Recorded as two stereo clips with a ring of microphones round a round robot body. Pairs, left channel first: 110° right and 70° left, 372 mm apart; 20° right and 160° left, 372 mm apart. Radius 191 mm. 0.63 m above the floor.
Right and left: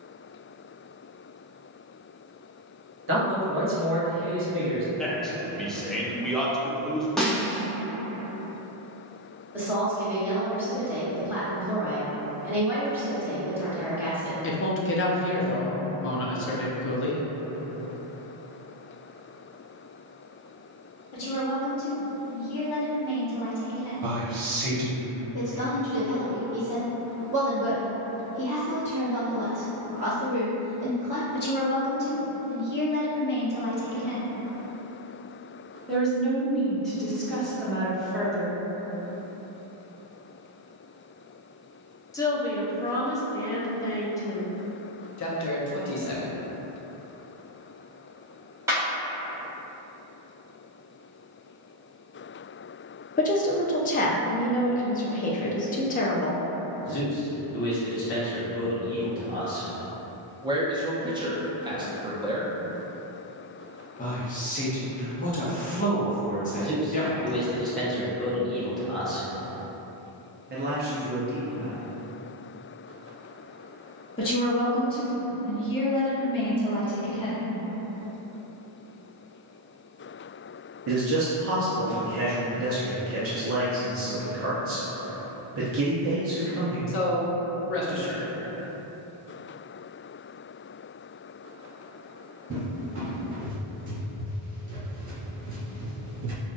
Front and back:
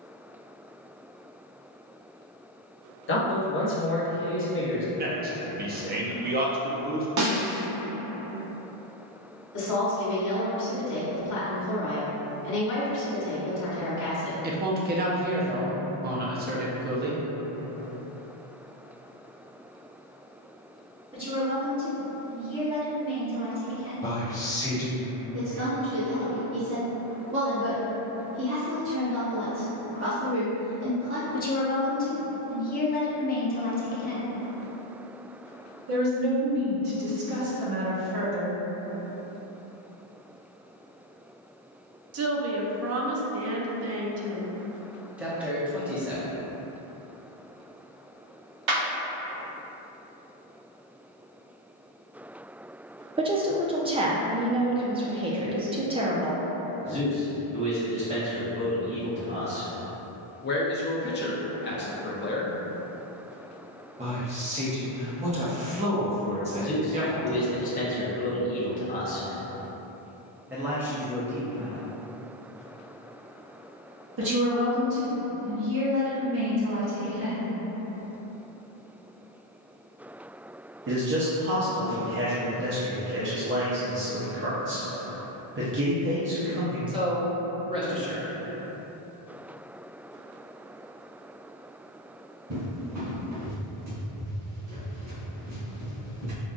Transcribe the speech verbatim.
Dann noch write some more curious figures. Next, be saying we ought to improve. The salts give a yellow precipitate with platinum chloride and a white precipitate with tartaric acid. It won't get out here, though, Mona asserted coolly. But you are welcome to. Here let it remain till I take it again. I beseech you. It's gone into the gallery, he said. Well and good. He hastily turned off the lights, crossed the room, and climbed. But you are welcome to. And here let it remain till I take it again. There is no need to discuss the matter further. Sylvia promised and thanked him. Chapter twenty-seven. But just a little chaff when you know what comes from hatred is too terrible. Zeus, who is the dispenser of good and evil to us. Where is your pitcher? asked Erblair. I beseech you, what a flow of words there. Zeus, yeah. who is the dispenser of good and evil to us. At last she's real deep, you know. But you are welcome to, and here let it remain till I take it again. It is just possible for the casual pedestrian to catch his legs in the silky carpets. But guinea pigs who come here... Oh, rest assured.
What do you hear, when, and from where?
3.1 s a man speaking: 25° left, 1.2 m
5.0 s a man speaking: 160° left, 0.6 m
7.2 s a snare drum: 160° left, 0.8 m
9.5 s a woman speaking: 15° right, 1.6 m
14.4 s a man speaking: 150° right, 0.6 m
21.1 s a woman speaking: 120° right, 1.0 m
24.0 s a man speaking: 55° left, 1.1 m
25.3 s a woman speaking: 130° left, 1.3 m
31.3 s a woman speaking: 70° right, 0.8 m
35.9 s a woman speaking: 160° left, 1.2 m
42.1 s a woman speaking: 170° left, 0.6 m
45.2 s a man speaking: 120° right, 0.9 m
48.7 s a clap: 150° left, 1.0 m
53.2 s a woman speaking: 145° right, 0.6 m
56.8 s a man speaking: 130° right, 1.2 m
60.4 s a man speaking: straight ahead, 0.7 m
64.0 s a man speaking: 155° right, 0.9 m
66.6 s a man speaking: 25° right, 0.6 m
70.5 s a man speaking: 80° left, 0.6 m
74.2 s a woman speaking: straight behind, 1.0 m
80.9 s a man speaking: 110° left, 0.7 m
86.9 s a man speaking: 135° right, 0.7 m
92.5 s a cupboard door: 115° left, 1.8 m